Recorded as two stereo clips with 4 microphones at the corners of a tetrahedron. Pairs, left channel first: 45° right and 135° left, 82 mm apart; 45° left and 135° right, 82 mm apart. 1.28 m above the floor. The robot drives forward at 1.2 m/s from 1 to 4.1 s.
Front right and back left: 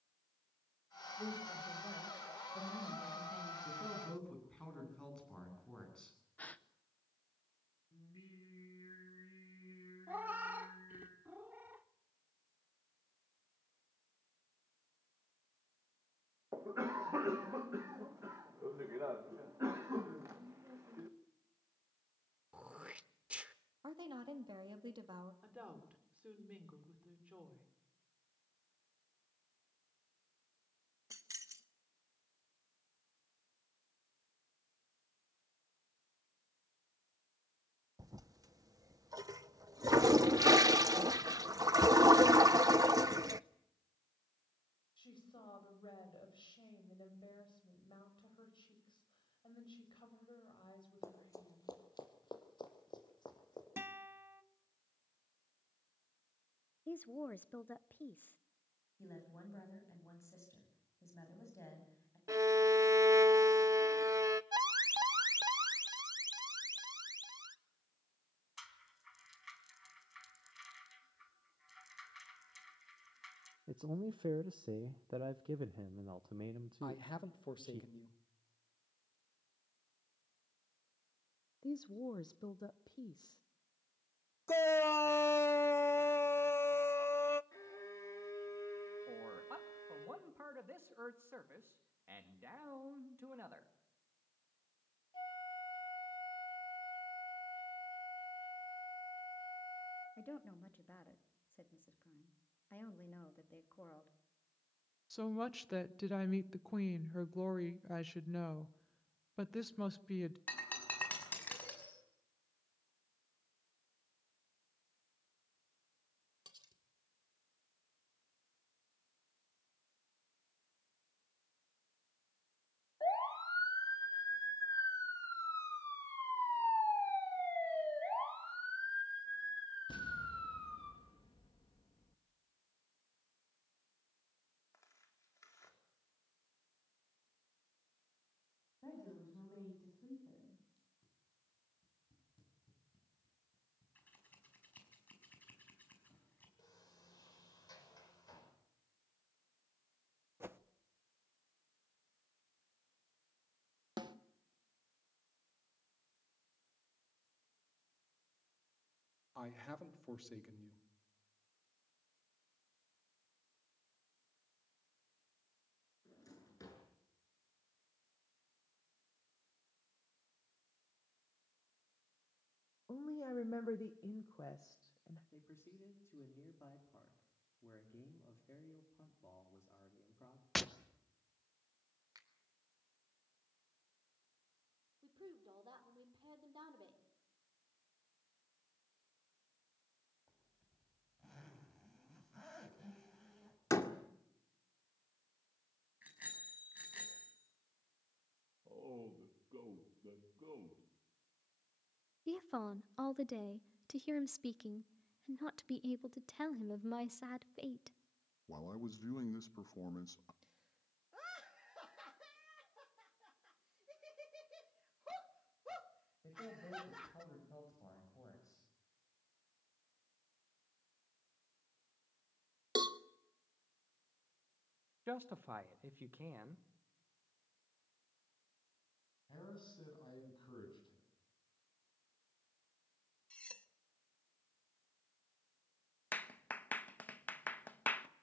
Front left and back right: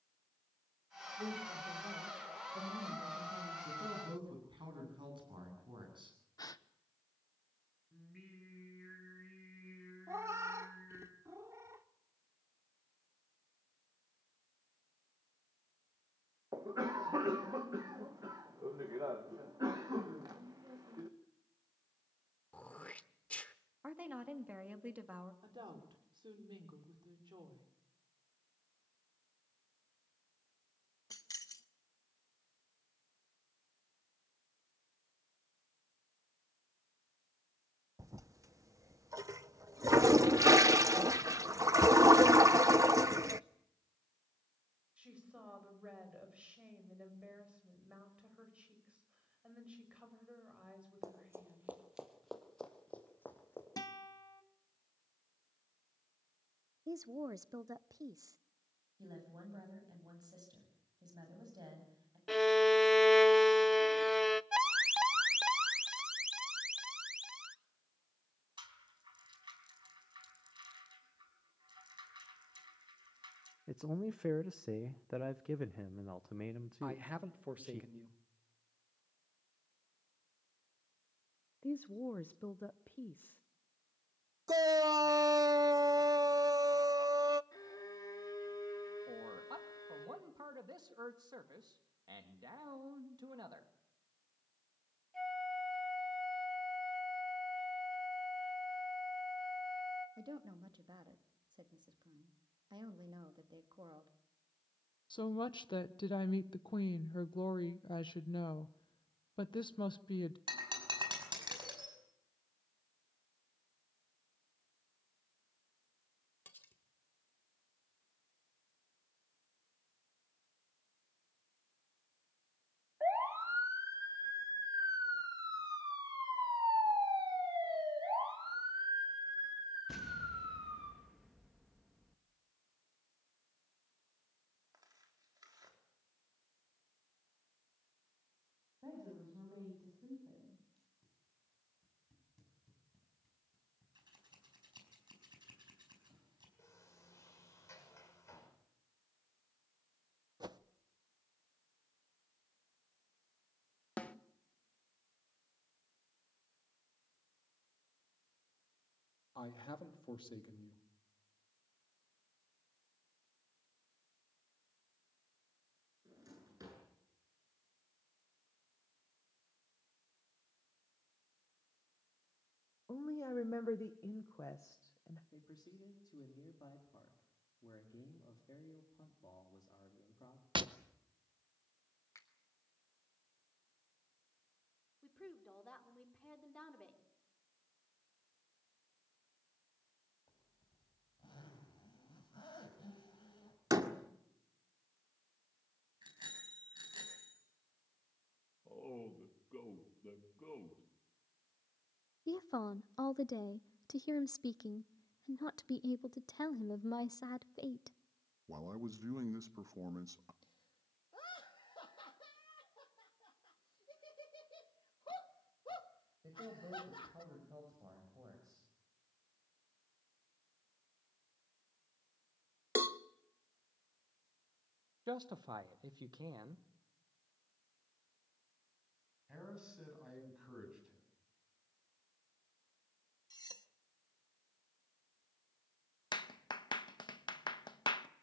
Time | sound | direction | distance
1.2 | a woman speaking | 125° right | 5 m
3.6 | a man speaking | 125° right | 9.5 m
6.4 | a gasp | 20° left | 0.9 m
7.9 | singing | 50° right | 10 m
10.1 | a cat meowing | 165° right | 1.1 m
16.5 | a cough | 175° right | 1.4 m
22.5 | throat clearing | 85° left | 0.9 m
23.8 | a woman speaking | 155° left | 2.5 m
25.4 | a woman speaking | 150° right | 4.5 m
31.1 | keys jangling | 85° left | 1.0 m
38.0 | a toilet flushing | 175° left | 0.6 m
45.0 | a woman speaking | 60° right | 6.5 m
51.0 | running footsteps | 95° right | 2.5 m
53.8 | a guitar | 75° left | 1.0 m
56.9 | a woman speaking | 105° right | 0.6 m
59.0 | a woman speaking | 100° right | 9 m
62.3 | a violin | 130° left | 0.6 m
64.5 | an alarm | 145° left | 0.6 m
68.6 | a rattle | 140° right | 3 m
73.7 | a man speaking | 145° left | 0.5 m
76.8 | a man speaking | 65° right | 1.2 m
81.6 | a woman speaking | 20° right | 0.6 m
84.5 | a shout | 100° right | 0.6 m
87.5 | a violin | straight ahead | 7 m
89.1 | a man speaking | 165° right | 2.5 m
95.1 | a flute | 40° right | 3.5 m
100.2 | a woman speaking | 115° right | 1.6 m
105.1 | a woman speaking | 45° left | 0.8 m
110.5 | breaking glass | 115° right | 6 m
116.5 | cutlery clinking | 110° left | 1.7 m
123.0 | a siren | 75° right | 3.5 m
129.9 | an explosion | 50° right | 1.1 m
134.7 | tearing paper | 95° right | 4 m
138.8 | a woman speaking | 95° right | 8 m
140.8 | tape being pulled | 40° right | 7.5 m
143.9 | scissors | 115° right | 5 m
146.6 | a sliding door | 10° right | 6 m
150.4 | a whoosh | 165° right | 0.7 m
154.0 | a snare drum | 115° left | 0.9 m
159.3 | a man speaking | 45° left | 2.5 m
166.1 | a drawer | 95° right | 8 m
172.9 | a woman speaking | 5° right | 1.1 m
175.3 | a man speaking | 10° left | 3 m
180.6 | tapping | 135° right | 0.9 m
182.2 | a finger snap | 95° left | 4 m
185.0 | a woman speaking | 120° left | 3.5 m
190.3 | a zipper | 40° left | 5 m
193.7 | a door slam | 95° right | 1.9 m
196.0 | a bicycle bell | 155° right | 7 m
198.7 | a man speaking | 115° left | 2 m
202.3 | a woman speaking | 45° left | 0.5 m
208.5 | a man speaking | 90° right | 0.9 m
210.4 | laughter | 50° left | 1.8 m
216.2 | a man speaking | 95° right | 6 m
222.8 | a cowbell | 160° left | 0.8 m
225.1 | a man speaking | 165° right | 1.2 m
229.3 | a man speaking | 55° right | 9 m
233.3 | cutlery clinking | 30° left | 0.9 m
236.1 | a clap | 25° left | 0.9 m